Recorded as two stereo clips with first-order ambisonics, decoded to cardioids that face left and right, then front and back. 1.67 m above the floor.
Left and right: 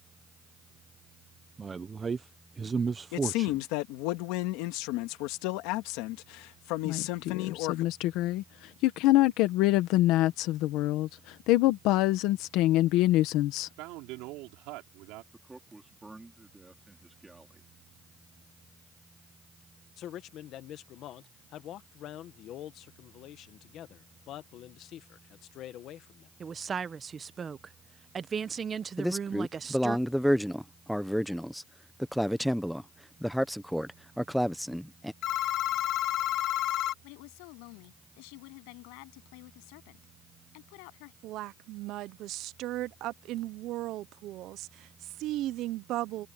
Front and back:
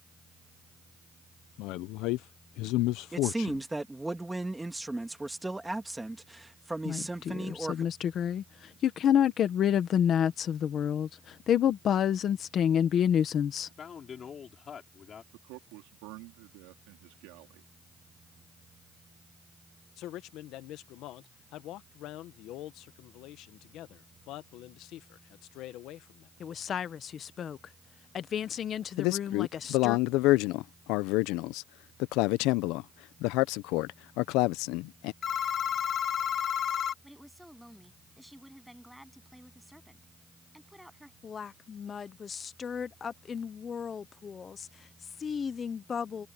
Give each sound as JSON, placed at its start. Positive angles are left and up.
{"t": 1.6, "sound": "a man speaking", "azimuth_deg": -20}
{"t": 3.1, "sound": "a man speaking", "azimuth_deg": 95}
{"t": 6.8, "sound": "a woman speaking", "azimuth_deg": 60}
{"t": 13.8, "sound": "a man speaking", "azimuth_deg": -65}
{"t": 15.3, "sound": "a man speaking", "azimuth_deg": -170}
{"t": 20.0, "sound": "a man speaking", "azimuth_deg": 40}
{"t": 26.4, "sound": "a woman speaking", "azimuth_deg": -35}
{"t": 29.0, "sound": "a man speaking", "azimuth_deg": 0}
{"t": 35.2, "sound": "a phone ringing", "azimuth_deg": 55}
{"t": 37.0, "sound": "a woman speaking", "azimuth_deg": 90}
{"t": 41.2, "sound": "a woman speaking", "azimuth_deg": -65}